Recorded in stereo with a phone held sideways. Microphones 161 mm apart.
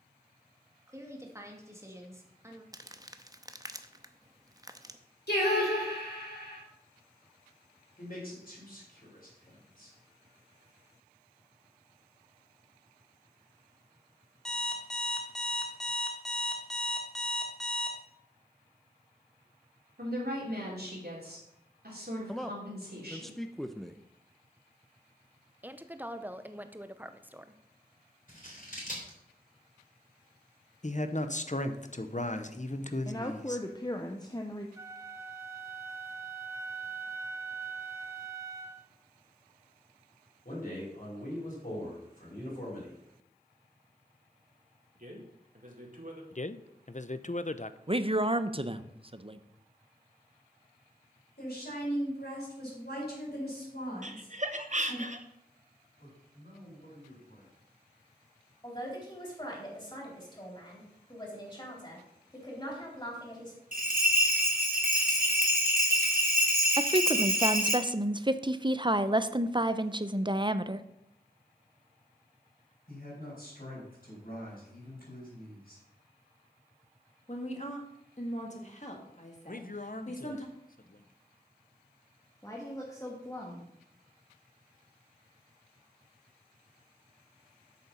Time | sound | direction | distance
0.9 | a woman speaking | 15° right (ahead or behind) | 1.9 m
2.7 | crumpling | 20° right (ahead or behind) | 0.6 m
5.3 | singing | 80° left | 2.5 m
8.0 | a man speaking | 65° left (ahead or behind) | 4.5 m
14.4 | an alarm clock | 5° left (ahead or behind) | 1.6 m
20.0 | a woman speaking | 70° right (ahead or behind) | 3 m
22.3 | a man speaking | centre (ahead or behind) | 0.5 m
25.6 | a woman speaking | 10° right (ahead or behind) | 0.7 m
28.3 | scissors | 55° left (ahead or behind) | 3.5 m
30.8 | a man speaking | 50° left (ahead or behind) | 0.8 m
33.0 | a woman speaking | 25° left (ahead or behind) | 0.7 m
34.8 | a flute | 15° right (ahead or behind) | 0.9 m
40.5 | a man speaking | 60° left (ahead or behind) | 4.5 m
45.0 | a man speaking | 55° right (ahead or behind) | 2 m
46.3 | a man speaking | 50° left (ahead or behind) | 0.5 m
47.9 | a man speaking | 35° right (ahead or behind) | 0.5 m
51.4 | a woman speaking | 80° left | 5 m
54.0 | laughter | 50° right (ahead or behind) | 0.8 m
56.0 | a man speaking | 75° left (ahead or behind) | 5.5 m
58.6 | a man speaking | 30° left (ahead or behind) | 3.5 m
63.7 | a bell | 60° right (ahead or behind) | 1.5 m
66.8 | a woman speaking | 30° right (ahead or behind) | 0.5 m
72.9 | a man speaking | 65° left (ahead or behind) | 5 m
77.3 | a woman speaking | 45° left (ahead or behind) | 1.9 m
79.5 | a man speaking | 60° left (ahead or behind) | 0.7 m
82.4 | a woman speaking | 20° left (ahead or behind) | 1.6 m